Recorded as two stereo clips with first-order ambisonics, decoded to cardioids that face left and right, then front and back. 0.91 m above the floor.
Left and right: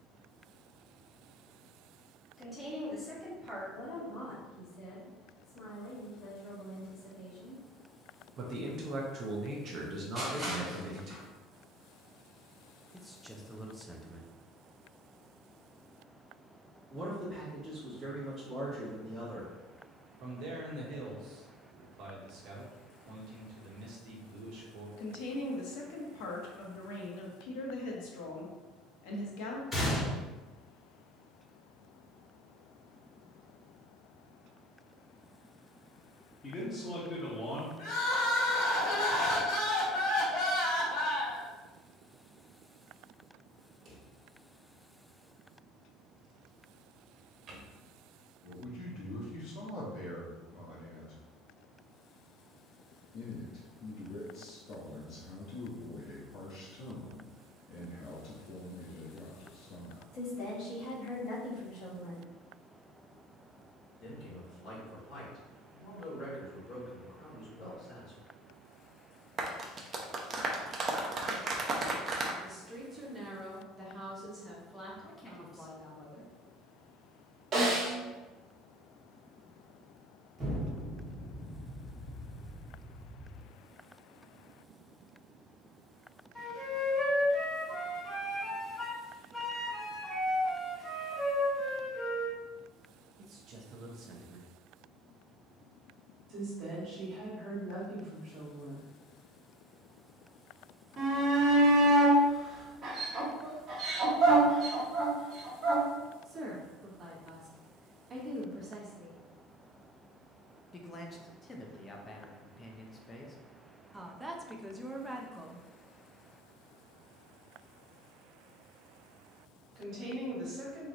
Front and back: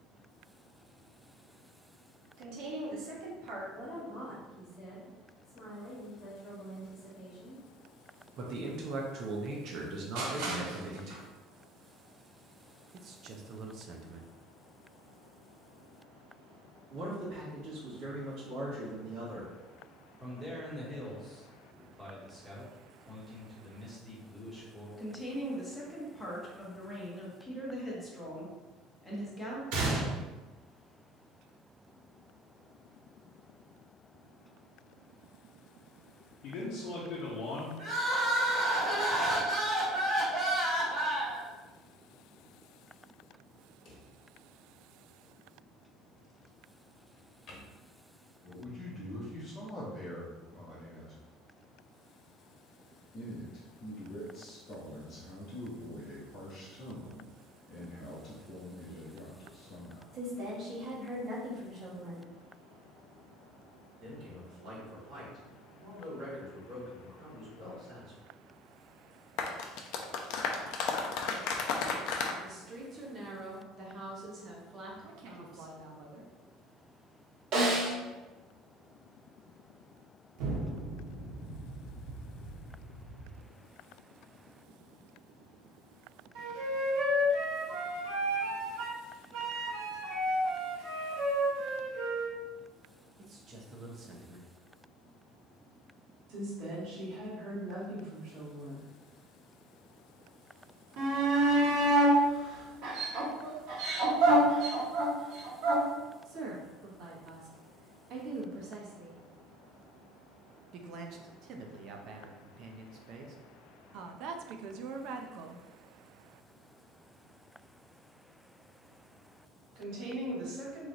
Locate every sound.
2.4 s a woman speaking: straight behind, 1.4 m
3.7 s a woman speaking: 60° left, 1.5 m
8.4 s a man speaking: 140° right, 0.7 m
10.2 s crushing: straight behind, 1.5 m
12.9 s a man speaking: straight behind, 0.5 m
16.9 s a man speaking: 165° right, 1.5 m
20.2 s a man speaking: 90° right, 1.3 m
25.0 s a woman speaking: 85° left, 1.1 m
29.7 s a gunshot: 165° left, 1.5 m
36.4 s a man speaking: 25° left, 0.8 m
37.8 s crying: 110° left, 2 m
43.9 s a drawer: 40° right, 0.9 m
48.4 s a man speaking: 75° left, 1.4 m
53.1 s a man speaking: 60° left, 1.1 m
60.1 s a woman speaking: 125° left, 1.8 m
64.0 s a man speaking: 135° left, 2 m
69.4 s a clap: 25° right, 0.5 m
72.4 s a woman speaking: 170° left, 0.8 m
75.0 s a man speaking: 165° left, 0.8 m
77.5 s a snare drum: 140° right, 1.6 m
80.4 s an explosion: 160° right, 1.4 m
86.3 s a flute: 175° left, 1.5 m
93.2 s a man speaking: 125° right, 0.9 m
96.3 s a woman speaking: 140° right, 1.7 m
101.0 s a shout: 160° right, 1.5 m
106.2 s a woman speaking: 150° right, 1.3 m
110.7 s a man speaking: 160° left, 0.6 m
113.9 s a woman speaking: 170° right, 0.5 m
119.8 s a woman speaking: 140° right, 1.9 m